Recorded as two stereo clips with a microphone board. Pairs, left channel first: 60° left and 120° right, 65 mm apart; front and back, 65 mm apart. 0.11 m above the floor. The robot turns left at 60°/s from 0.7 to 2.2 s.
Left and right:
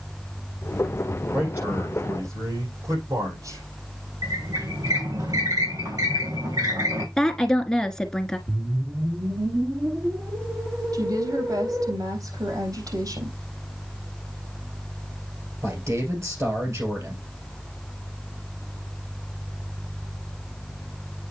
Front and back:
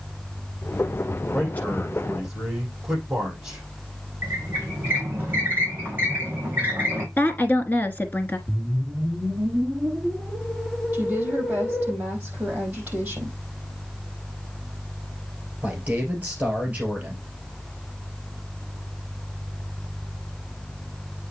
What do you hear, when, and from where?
1.3 s a man speaking: 50° right, 5 m; by 3.6 s 105° right, 5 m
4.2 s a squeak: 120° right, 3 m
7.2 s a woman speaking: 10° right, 1.1 m
8.5 s a whoosh: 100° right, 1.0 m
10.9 s a woman speaking: 120° right, 3.5 m
15.6 s a man speaking: 120° right, 2.5 m